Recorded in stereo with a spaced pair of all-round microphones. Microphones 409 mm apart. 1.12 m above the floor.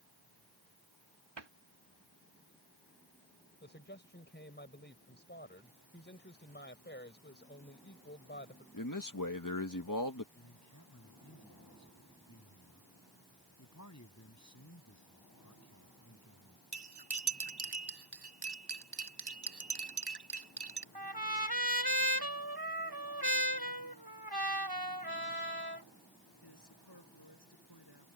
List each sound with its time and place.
1.4 s a cupboard door: 80° right
3.6 s a man speaking: 25° left (ahead or behind)
8.7 s a man speaking: 50° left (ahead or behind)
10.3 s a man speaking: 40° left (ahead or behind)
16.7 s cutlery clinking: 70° right (ahead or behind)
20.9 s a trumpet: 65° right (ahead or behind)
26.4 s a woman speaking: 70° left (ahead or behind)